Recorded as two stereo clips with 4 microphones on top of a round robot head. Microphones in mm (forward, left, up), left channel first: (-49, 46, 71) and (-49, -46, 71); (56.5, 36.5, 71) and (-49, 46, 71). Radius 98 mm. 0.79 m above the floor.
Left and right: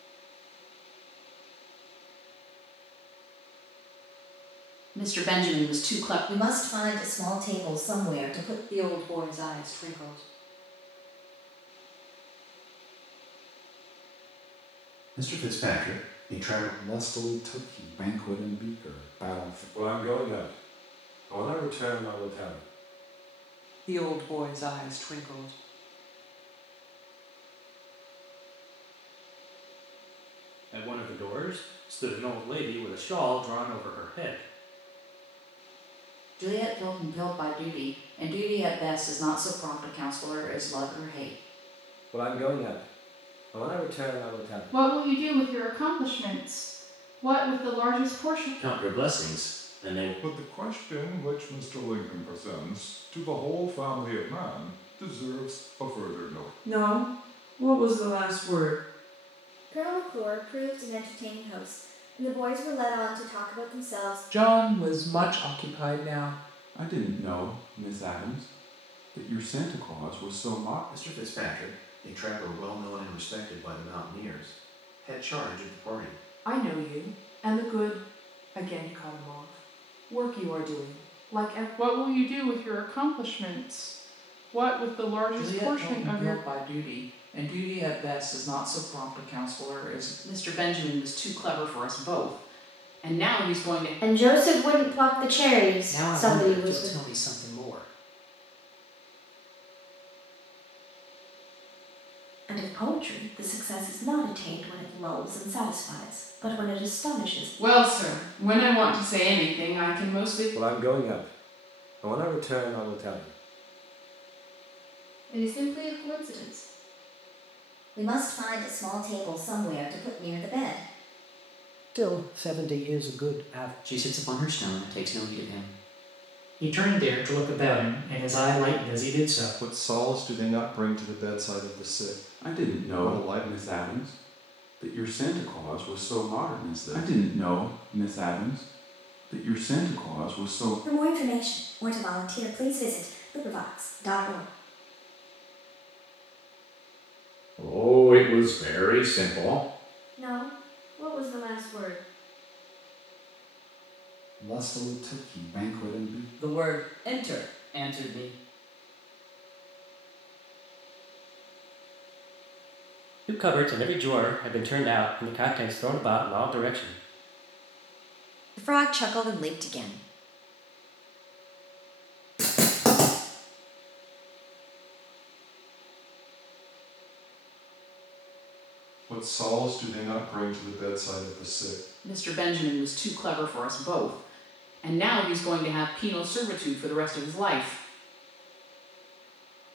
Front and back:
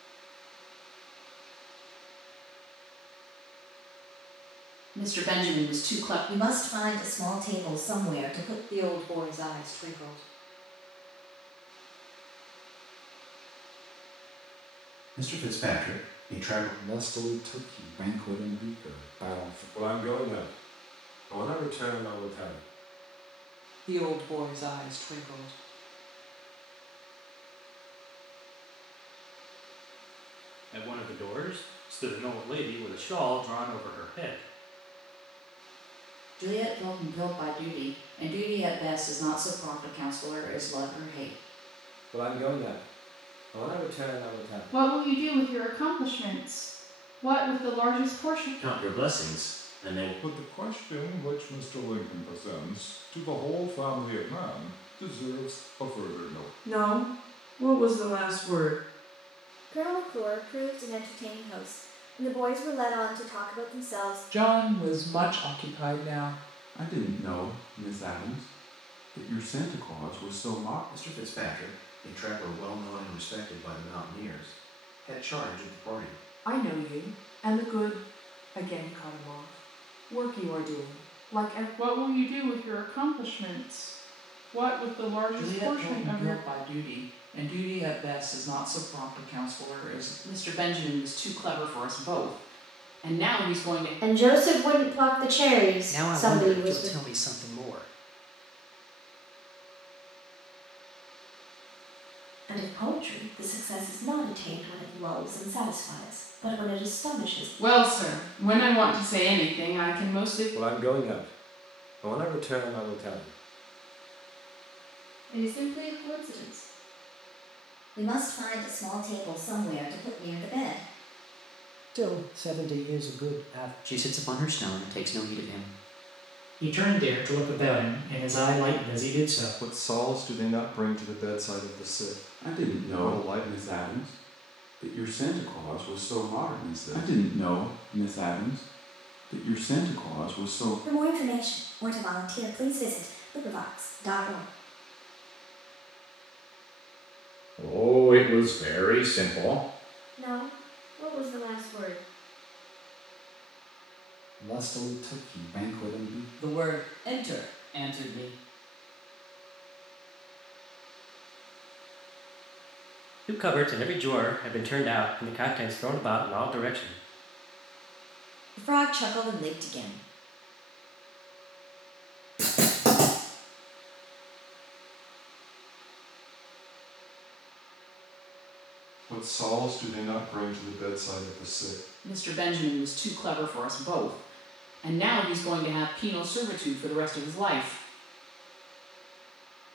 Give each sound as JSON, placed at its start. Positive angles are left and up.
{"t": 5.0, "sound": "a woman speaking", "azimuth_deg": -170, "distance_m": 1.1}
{"t": 6.3, "sound": "a woman speaking", "azimuth_deg": -135, "distance_m": 1.5}
{"t": 8.7, "sound": "a woman speaking", "azimuth_deg": -155, "distance_m": 1.8}
{"t": 15.2, "sound": "a man speaking", "azimuth_deg": -120, "distance_m": 1.7}
{"t": 16.8, "sound": "a man speaking", "azimuth_deg": 140, "distance_m": 0.8}
{"t": 19.8, "sound": "a man speaking", "azimuth_deg": -75, "distance_m": 1.6}
{"t": 23.9, "sound": "a woman speaking", "azimuth_deg": 150, "distance_m": 0.8}
{"t": 30.7, "sound": "a man speaking", "azimuth_deg": -110, "distance_m": 0.9}
{"t": 36.4, "sound": "a woman speaking", "azimuth_deg": -150, "distance_m": 1.9}
{"t": 42.1, "sound": "a man speaking", "azimuth_deg": 165, "distance_m": 0.7}
{"t": 44.7, "sound": "a woman speaking", "azimuth_deg": -55, "distance_m": 1.7}
{"t": 48.6, "sound": "a man speaking", "azimuth_deg": -120, "distance_m": 1.7}
{"t": 50.2, "sound": "a man speaking", "azimuth_deg": -10, "distance_m": 0.7}
{"t": 56.6, "sound": "a woman speaking", "azimuth_deg": -90, "distance_m": 1.5}
{"t": 59.7, "sound": "a woman speaking", "azimuth_deg": -90, "distance_m": 1.1}
{"t": 64.3, "sound": "a woman speaking", "azimuth_deg": -135, "distance_m": 0.8}
{"t": 66.8, "sound": "a man speaking", "azimuth_deg": -70, "distance_m": 0.7}
{"t": 70.9, "sound": "a man speaking", "azimuth_deg": -80, "distance_m": 1.4}
{"t": 76.5, "sound": "a woman speaking", "azimuth_deg": -25, "distance_m": 0.9}
{"t": 81.8, "sound": "a woman speaking", "azimuth_deg": -175, "distance_m": 0.9}
{"t": 85.4, "sound": "a woman speaking", "azimuth_deg": -150, "distance_m": 1.4}
{"t": 90.2, "sound": "a woman speaking", "azimuth_deg": 165, "distance_m": 1.3}
{"t": 94.0, "sound": "a woman speaking", "azimuth_deg": 145, "distance_m": 1.1}
{"t": 95.9, "sound": "a man speaking", "azimuth_deg": 95, "distance_m": 0.6}
{"t": 102.5, "sound": "a woman speaking", "azimuth_deg": -165, "distance_m": 1.4}
{"t": 107.6, "sound": "a woman speaking", "azimuth_deg": -45, "distance_m": 1.6}
{"t": 110.5, "sound": "a man speaking", "azimuth_deg": -105, "distance_m": 0.6}
{"t": 115.3, "sound": "a woman speaking", "azimuth_deg": 150, "distance_m": 1.3}
{"t": 118.0, "sound": "a woman speaking", "azimuth_deg": -40, "distance_m": 1.3}
{"t": 122.0, "sound": "a man speaking", "azimuth_deg": -160, "distance_m": 0.5}
{"t": 123.8, "sound": "a man speaking", "azimuth_deg": 55, "distance_m": 0.6}
{"t": 126.6, "sound": "a man speaking", "azimuth_deg": -150, "distance_m": 1.9}
{"t": 129.6, "sound": "a man speaking", "azimuth_deg": -65, "distance_m": 0.6}
{"t": 132.4, "sound": "a man speaking", "azimuth_deg": 160, "distance_m": 1.2}
{"t": 136.9, "sound": "a man speaking", "azimuth_deg": -10, "distance_m": 0.8}
{"t": 140.8, "sound": "a woman speaking", "azimuth_deg": 145, "distance_m": 1.0}
{"t": 147.6, "sound": "a man speaking", "azimuth_deg": 50, "distance_m": 1.0}
{"t": 150.2, "sound": "a woman speaking", "azimuth_deg": -145, "distance_m": 1.6}
{"t": 154.4, "sound": "a man speaking", "azimuth_deg": 45, "distance_m": 0.9}
{"t": 156.4, "sound": "a man speaking", "azimuth_deg": -140, "distance_m": 1.6}
{"t": 163.3, "sound": "a man speaking", "azimuth_deg": -90, "distance_m": 0.6}
{"t": 168.6, "sound": "a woman speaking", "azimuth_deg": 175, "distance_m": 0.7}
{"t": 172.4, "sound": "writing", "azimuth_deg": 175, "distance_m": 0.7}
{"t": 179.1, "sound": "a man speaking", "azimuth_deg": -130, "distance_m": 1.7}
{"t": 182.0, "sound": "a woman speaking", "azimuth_deg": 160, "distance_m": 1.2}